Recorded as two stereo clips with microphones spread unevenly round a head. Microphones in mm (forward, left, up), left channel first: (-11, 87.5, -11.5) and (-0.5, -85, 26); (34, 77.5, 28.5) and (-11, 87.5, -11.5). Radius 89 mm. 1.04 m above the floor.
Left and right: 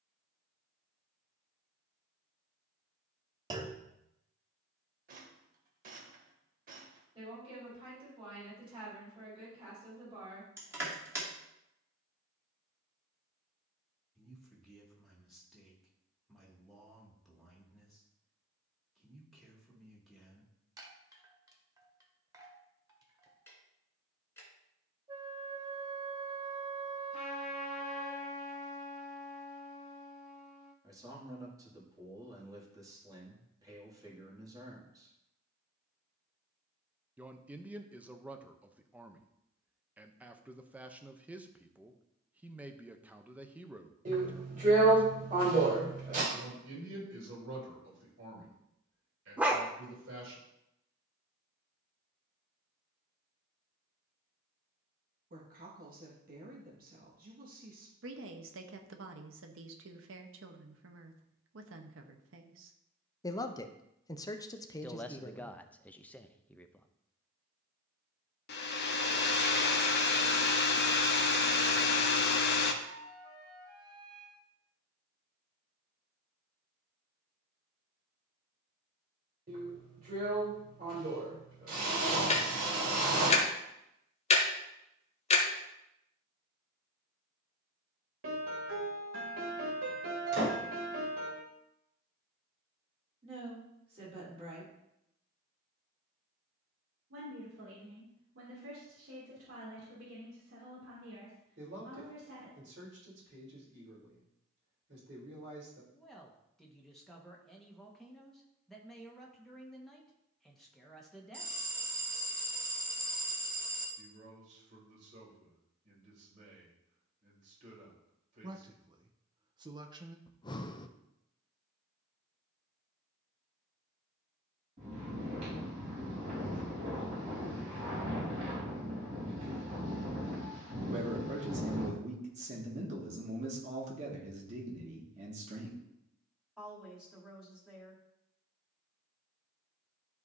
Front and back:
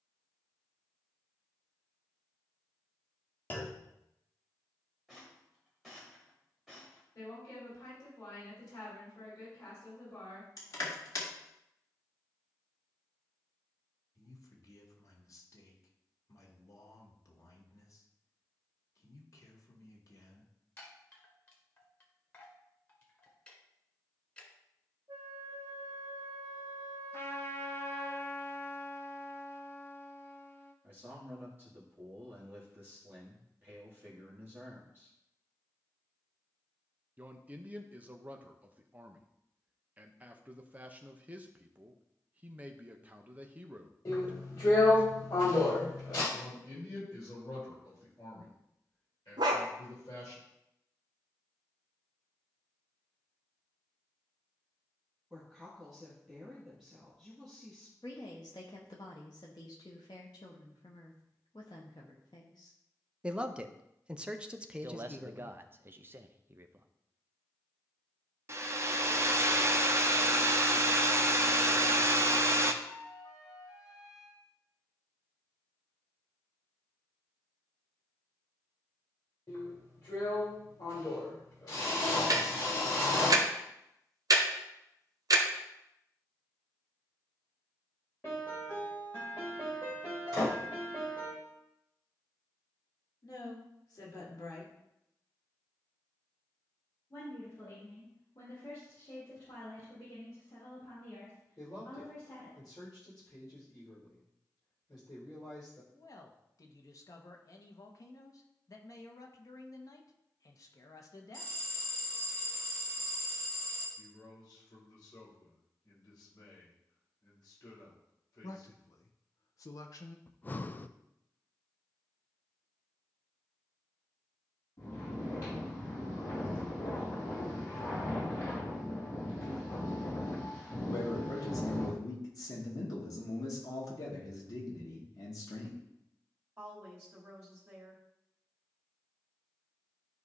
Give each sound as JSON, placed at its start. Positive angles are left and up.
{"t": 3.5, "sound": "a clunk", "azimuth_deg": -25, "distance_m": 0.9}
{"t": 5.1, "sound": "a rattle", "azimuth_deg": -70, "distance_m": 1.2}
{"t": 7.2, "sound": "a woman speaking", "azimuth_deg": -25, "distance_m": 4.0}
{"t": 10.6, "sound": "crushing", "azimuth_deg": -10, "distance_m": 2.0}
{"t": 14.2, "sound": "a man speaking", "azimuth_deg": 5, "distance_m": 2.0}
{"t": 20.8, "sound": "a chime", "azimuth_deg": -20, "distance_m": 1.4}
{"t": 23.5, "sound": "ticking", "azimuth_deg": 10, "distance_m": 1.7}
{"t": 25.1, "sound": "a flute", "azimuth_deg": -150, "distance_m": 1.1}
{"t": 27.1, "sound": "a trumpet", "azimuth_deg": 50, "distance_m": 1.4}
{"t": 30.8, "sound": "a man speaking", "azimuth_deg": -160, "distance_m": 2.5}
{"t": 37.2, "sound": "a man speaking", "azimuth_deg": -175, "distance_m": 0.7}
{"t": 44.0, "sound": "a drill", "azimuth_deg": -40, "distance_m": 3.5}
{"t": 46.3, "sound": "a man speaking", "azimuth_deg": -65, "distance_m": 3.5}
{"t": 49.4, "sound": "a dog barking", "azimuth_deg": -155, "distance_m": 0.8}
{"t": 55.3, "sound": "a woman speaking", "azimuth_deg": -130, "distance_m": 1.7}
{"t": 58.0, "sound": "a woman speaking", "azimuth_deg": -65, "distance_m": 1.0}
{"t": 63.2, "sound": "a man speaking", "azimuth_deg": 150, "distance_m": 0.7}
{"t": 64.8, "sound": "a man speaking", "azimuth_deg": 170, "distance_m": 0.6}
{"t": 68.5, "sound": "a hair dryer", "azimuth_deg": 130, "distance_m": 0.9}
{"t": 72.8, "sound": "a flute", "azimuth_deg": -15, "distance_m": 2.5}
{"t": 79.5, "sound": "a drill", "azimuth_deg": -45, "distance_m": 3.5}
{"t": 82.3, "sound": "ticking", "azimuth_deg": 150, "distance_m": 1.3}
{"t": 88.2, "sound": "a piano", "azimuth_deg": -90, "distance_m": 3.0}
{"t": 90.3, "sound": "a door slam", "azimuth_deg": -55, "distance_m": 3.5}
{"t": 93.2, "sound": "a woman speaking", "azimuth_deg": -25, "distance_m": 3.5}
{"t": 97.1, "sound": "a woman speaking", "azimuth_deg": -60, "distance_m": 3.0}
{"t": 101.6, "sound": "a man speaking", "azimuth_deg": -60, "distance_m": 4.5}
{"t": 105.9, "sound": "a man speaking", "azimuth_deg": 10, "distance_m": 1.4}
{"t": 111.3, "sound": "a bell", "azimuth_deg": -165, "distance_m": 2.5}
{"t": 114.0, "sound": "a man speaking", "azimuth_deg": -35, "distance_m": 4.5}
{"t": 118.4, "sound": "a man speaking", "azimuth_deg": -30, "distance_m": 0.7}
{"t": 120.3, "sound": "breathing", "azimuth_deg": 90, "distance_m": 0.5}
{"t": 124.8, "sound": "snoring", "azimuth_deg": -35, "distance_m": 4.0}
{"t": 130.9, "sound": "a man speaking", "azimuth_deg": -30, "distance_m": 1.9}
{"t": 136.6, "sound": "a woman speaking", "azimuth_deg": 180, "distance_m": 3.0}